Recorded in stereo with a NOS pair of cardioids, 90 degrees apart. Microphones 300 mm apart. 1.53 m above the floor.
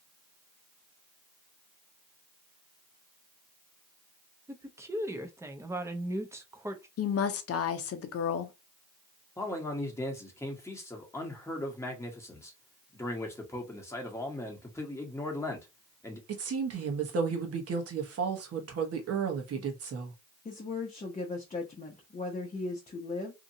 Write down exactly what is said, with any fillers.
The peculiar thing about a newt's court. He must die, said the girl. Following on these dances came feasts of unheard of magnificence, during which the Pope, in the sight of all men, completely ignored Lent, and it seemed to him as though he would be guilty of falsehood toward the Earl if he did so. His word shall give us judgment, whether he is to live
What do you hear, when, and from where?
4.5 s a woman speaking: 10° right, 0.8 m
7.0 s a woman speaking: 50° left, 0.7 m
9.4 s a man speaking: 10° left, 1.2 m
16.3 s a woman speaking: 50° right, 1.1 m
20.4 s a woman speaking: 25° left, 0.8 m